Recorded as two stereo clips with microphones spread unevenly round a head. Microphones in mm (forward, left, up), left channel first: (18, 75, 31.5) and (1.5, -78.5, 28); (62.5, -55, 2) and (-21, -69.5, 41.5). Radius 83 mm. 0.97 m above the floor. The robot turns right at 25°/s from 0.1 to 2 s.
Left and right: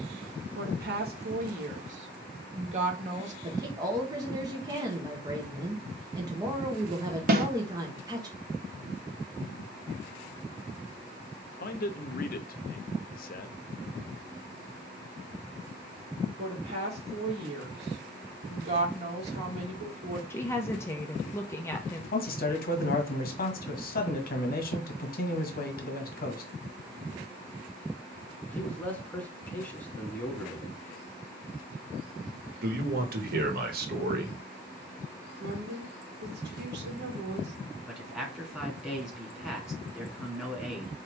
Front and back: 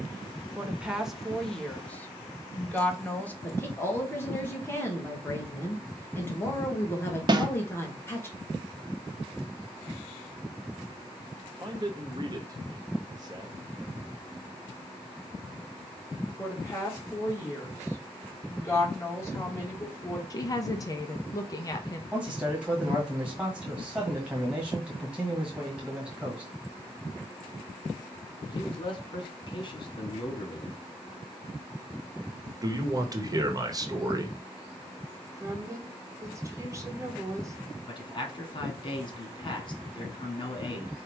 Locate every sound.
0.6 s a woman speaking: 90° right, 1.5 m; by 3.3 s 55° right, 1.5 m
3.4 s a woman speaking: 35° right, 1.2 m
7.3 s a snare drum: 125° right, 1.0 m
11.6 s a man speaking: 120° left, 0.8 m
16.4 s a woman speaking: 50° right, 2.5 m
20.3 s a woman speaking: 10° left, 0.6 m
22.1 s a man speaking: 95° left, 1.5 m
28.5 s a man speaking: 5° left, 1.8 m
32.6 s a man speaking: 115° right, 1.2 m
35.4 s a woman speaking: 100° right, 1.2 m
37.9 s a man speaking: 10° right, 2.5 m